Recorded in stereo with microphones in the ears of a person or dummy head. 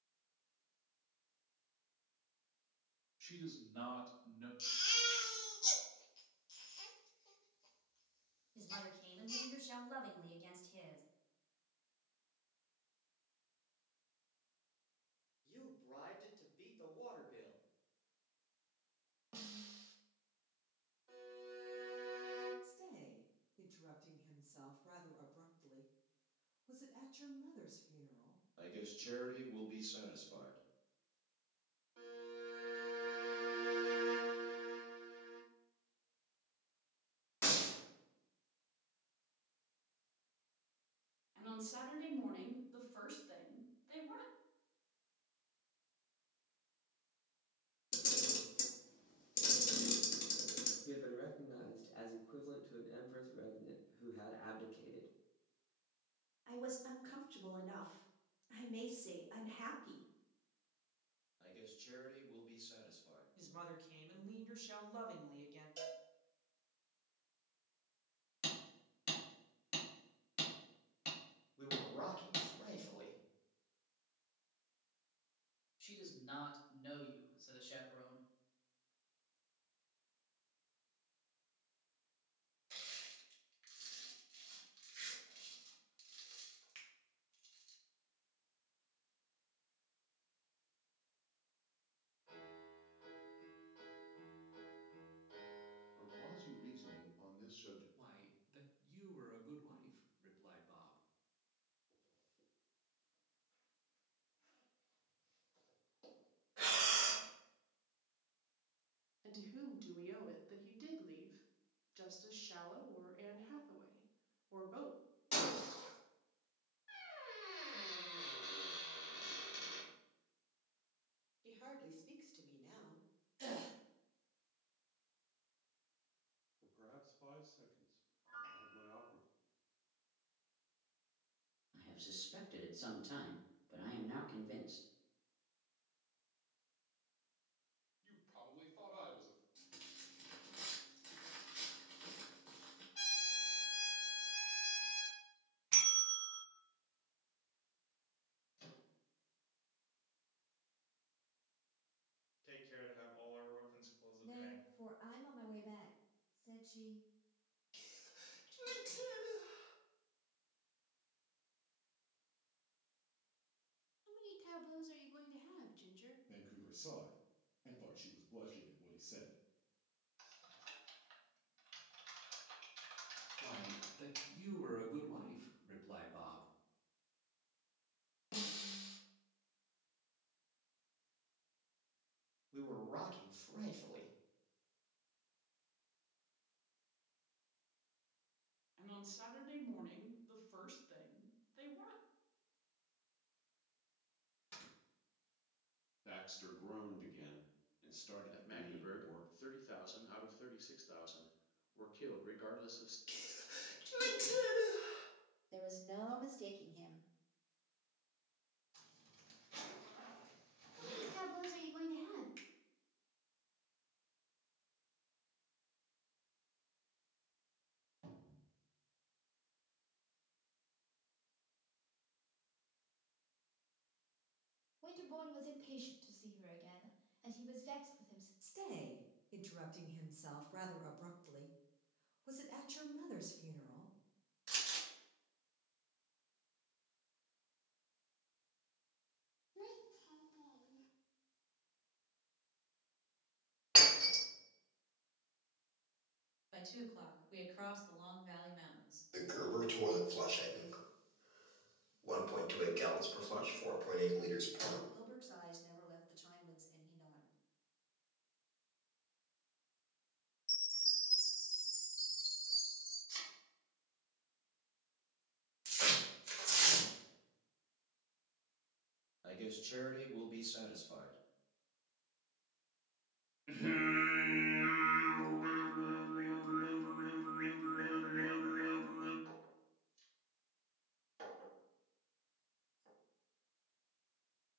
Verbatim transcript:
She does not know. His mother came and leaned her shell lovingly against his. You bribed it to beat the water bill. Stay, interrupting himself rather abruptly. Was it at your mother's funeral? I guess Charity will be satisfied. And on Saturday morning, the first thing, they run. He had been recognized as equivalent to an emperor's regnant who had abdicated. I was uncomfortable enough. I may say unhappy. I guess Charity will be satisfied. His mother came and leaned her shell lovingly against. We were rocking frightfully. She does not know you, said the chaperone. Her quasi-reasoning on this subject. Why, that you were a good wife, replied Bob. And to whom do we owe it that he did leave? Justice Shallow or Anne Hathaway? Or both? He hardly speaks to me now. For perhaps five seconds, I have my opera. I have suspected it some time, but I am now convinced. You probably thought I was a fool. Take care to have all our weapons close the nay, bang. For I'm on my way back, said she. How many tableaux are you going to have, Ginger? Vancouver sighed and thought she was blushing at what he said. Why, that you were a good wife, replied Bob. We were rocking frightfully. And on Saturday morning, the first thing, they run. Baxter groaned again and started at Magdeburg. More. thirty thousand out of thirty-six thousand were killed regardless of... There was no mistaking him. How many tableaux are you going to have? Winterbourne was impatient to see her again, and he was vexed with himself. Stay, interrupting himself rather abruptly. Was it at your mother's funeral? By two o'clock, we had crossed the Long Valley Mountains. The Gerber toilet flushing. one point two eight gallons per flush, four point eight liters per. Gilbert's eyes never left the Chineman's, and he nodded. I guess Charity will be satisfied.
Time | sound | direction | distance
3.2 | a man speaking | 40° right (ahead or behind) | 1.6 m
4.6 | a baby crying | 25° left (ahead or behind) | 0.7 m
8.6 | a woman speaking | 15° right (ahead or behind) | 1.2 m
15.4 | a man speaking | 45° left (ahead or behind) | 0.8 m
19.3 | a snare drum | 15° right (ahead or behind) | 0.5 m
21.1 | a violin | 30° right (ahead or behind) | 1.6 m
22.6 | a woman speaking | 20° right (ahead or behind) | 0.7 m
28.6 | a man speaking | 70° right (ahead or behind) | 1.1 m
32.0 | a violin | 35° right (ahead or behind) | 1.2 m
37.4 | a gunshot | 10° left (ahead or behind) | 0.8 m
41.4 | a woman speaking | 60° right (ahead or behind) | 1.3 m
47.9 | a camera shutter | 50° left (ahead or behind) | 0.6 m
50.9 | a man speaking | 45° left (ahead or behind) | 0.6 m
56.5 | a woman speaking | 40° right (ahead or behind) | 0.7 m
61.4 | a man speaking | centre (ahead or behind) | 1.5 m
63.4 | a woman speaking | 50° right (ahead or behind) | 1.0 m
65.8 | a cowbell | 25° right (ahead or behind) | 1.8 m
68.4 | hammering | 55° left (ahead or behind) | 0.6 m
71.6 | a man speaking | 30° left (ahead or behind) | 0.9 m
75.8 | a man speaking | 30° left (ahead or behind) | 1.0 m
82.7 | crushing | 55° right (ahead or behind) | 1.2 m
86.8 | a finger snap | 30° right (ahead or behind) | 0.6 m
92.3 | a piano | 15° right (ahead or behind) | 1.8 m
96.0 | a man speaking | 30° left (ahead or behind) | 0.7 m
98.0 | a man speaking | 55° right (ahead or behind) | 0.7 m
101.9 | a zipper | 20° left (ahead or behind) | 1.5 m
106.6 | breathing | 90° right | 1.0 m
109.2 | a woman speaking | 60° right (ahead or behind) | 0.8 m
115.3 | breaking glass | 35° left (ahead or behind) | 1.2 m
116.9 | a squeak | 60° left (ahead or behind) | 0.9 m
121.4 | a woman speaking | 30° right (ahead or behind) | 1.7 m
123.4 | a gasp | 45° right (ahead or behind) | 1.7 m
126.6 | a man speaking | 25° right (ahead or behind) | 1.5 m
128.2 | a piano | 25° right (ahead or behind) | 1.4 m
131.7 | a man speaking | 30° right (ahead or behind) | 1.2 m
138.0 | a man speaking | 45° right (ahead or behind) | 1.0 m
139.6 | tearing paper | 10° right (ahead or behind) | 0.8 m
142.9 | a trumpet | 35° left (ahead or behind) | 1.2 m
145.7 | a bell | 75° right (ahead or behind) | 0.5 m
148.6 | a microwave | 55° left (ahead or behind) | 0.9 m
152.4 | a man speaking | 60° left (ahead or behind) | 0.8 m
154.2 | a woman speaking | 15° left (ahead or behind) | 0.5 m
157.7 | a sneeze | 20° left (ahead or behind) | 1.2 m
164.1 | a woman speaking | 75° left (ahead or behind) | 0.6 m
166.3 | a man speaking | 10° left (ahead or behind) | 0.6 m
170.2 | typing on a keyboard | 40° right (ahead or behind) | 0.8 m
173.4 | a man speaking | 40° right (ahead or behind) | 0.8 m
178.3 | a snare drum | 65° left (ahead or behind) | 0.6 m
182.5 | a man speaking | 35° right (ahead or behind) | 1.1 m
188.8 | a woman speaking | 35° right (ahead or behind) | 0.8 m
194.5 | snoring | 10° left (ahead or behind) | 1.4 m
196.1 | a man speaking | 25° left (ahead or behind) | 1.4 m
198.3 | a man speaking | 60° left (ahead or behind) | 0.7 m
203.1 | a sneeze | 60° left (ahead or behind) | 0.7 m
205.5 | a woman speaking | 20° right (ahead or behind) | 1.3 m
208.7 | a zipper | 35° right (ahead or behind) | 1.8 m
210.8 | a woman speaking | 20° right (ahead or behind) | 1.8 m
212.4 | a finger snap | 65° right (ahead or behind) | 1.2 m
218.0 | a cupboard door | 40° right (ahead or behind) | 0.8 m
224.8 | a woman speaking | 15° right (ahead or behind) | 1.8 m
228.4 | a woman speaking | 50° right (ahead or behind) | 0.6 m
234.5 | crumpling | 75° right (ahead or behind) | 1.0 m
239.6 | a child speaking | 25° left (ahead or behind) | 0.9 m
243.8 | breaking glass | 5° right (ahead or behind) | 1.8 m
246.5 | a woman speaking | 55° right (ahead or behind) | 1.3 m
249.1 | a toilet flushing | 45° right (ahead or behind) | 1.9 m
254.9 | a woman speaking | 30° right (ahead or behind) | 1.6 m
260.5 | a chime | 20° left (ahead or behind) | 1.6 m
263.1 | a thud | 55° right (ahead or behind) | 1.3 m
265.6 | tearing paper | 55° right (ahead or behind) | 0.7 m
269.2 | a man speaking | 60° right (ahead or behind) | 1.0 m
273.5 | singing | 15° right (ahead or behind) | 1.0 m
279.2 | a clink | 45° right (ahead or behind) | 1.9 m